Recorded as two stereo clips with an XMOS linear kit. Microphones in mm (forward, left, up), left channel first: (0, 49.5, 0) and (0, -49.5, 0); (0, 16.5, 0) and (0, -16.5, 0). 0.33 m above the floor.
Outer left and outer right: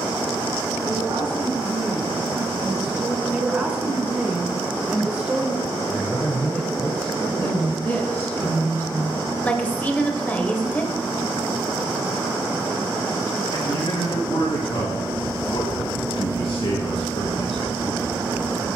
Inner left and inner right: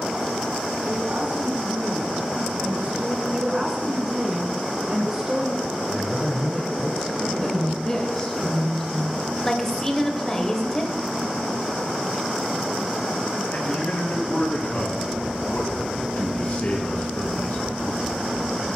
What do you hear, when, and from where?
0.8 s a woman speaking: 60° right (ahead or behind), 3.5 m
3.3 s a woman speaking: 15° right (ahead or behind), 0.8 m
5.8 s a man speaking: 10° left (ahead or behind), 1.0 m
7.2 s a woman speaking: 20° left (ahead or behind), 1.5 m
9.4 s a woman speaking: 15° left (ahead or behind), 0.9 m
13.5 s a man speaking: 60° left (ahead or behind), 2.0 m